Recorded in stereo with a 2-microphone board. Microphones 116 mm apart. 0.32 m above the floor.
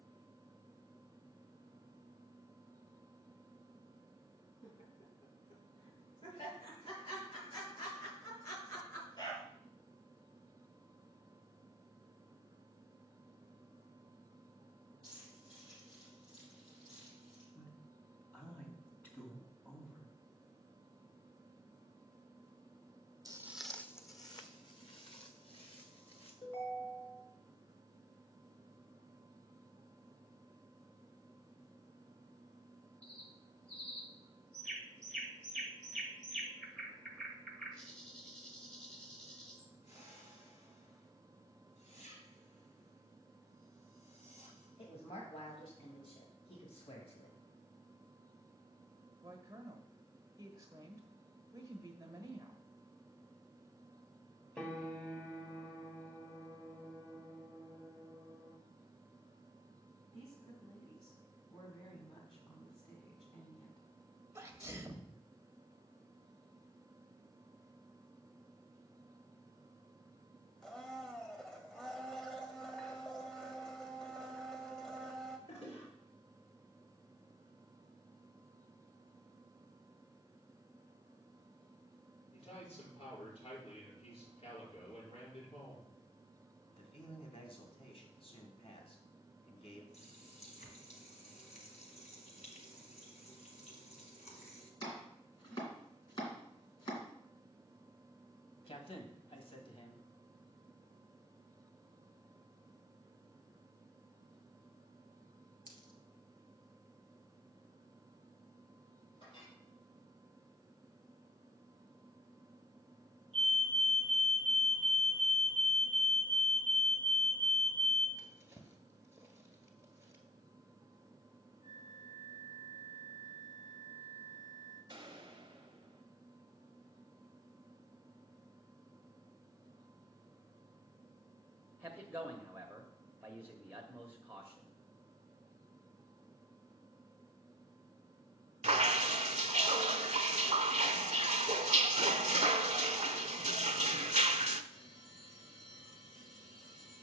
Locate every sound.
4.6 s laughter: 55° left (ahead or behind), 5.5 m; by 9.1 s 25° left (ahead or behind), 3.5 m
9.2 s a dog barking: 35° left (ahead or behind), 2.5 m
15.0 s keys jangling: 50° left (ahead or behind), 6 m
17.6 s a man speaking: 15° left (ahead or behind), 2.5 m
23.2 s footsteps: 35° right (ahead or behind), 0.5 m; by 26.3 s 55° left (ahead or behind), 2.5 m
26.4 s a ringtone: 50° left (ahead or behind), 2 m
33.0 s a bird: 5° left (ahead or behind), 1.3 m
39.9 s a whoosh: 75° left (ahead or behind), 3 m
44.8 s a woman speaking: 55° left (ahead or behind), 2.0 m
49.2 s a woman speaking: 30° right (ahead or behind), 1.3 m
54.6 s a piano: 10° left (ahead or behind), 1.5 m
60.1 s a woman speaking: 50° left (ahead or behind), 1.8 m
64.3 s a sneeze: 25° right (ahead or behind), 1.1 m
70.6 s a blender: 5° left (ahead or behind), 1.2 m
75.5 s a toilet flushing: 55° left (ahead or behind), 5.5 m
82.3 s a man speaking: 55° left (ahead or behind), 5.5 m
86.7 s a man speaking: 55° left (ahead or behind), 2.5 m
89.9 s a running tap: 75° left (ahead or behind), 1.9 m
94.8 s chopping: 40° left (ahead or behind), 2.5 m
98.7 s a man speaking: 55° left (ahead or behind), 1.7 m
105.7 s a dropped coin: 40° left (ahead or behind), 1.3 m
109.2 s a clink: 45° left (ahead or behind), 5.5 m
113.3 s a fire alarm: 5° left (ahead or behind), 2.5 m
118.2 s a drawer: 20° right (ahead or behind), 1.5 m
121.6 s a flute: 60° left (ahead or behind), 5.5 m
124.9 s a gunshot: 40° right (ahead or behind), 0.9 m
131.8 s a man speaking: 15° right (ahead or behind), 0.9 m
138.6 s dripping: 80° right, 0.6 m
144.7 s a bell: 45° left (ahead or behind), 2.5 m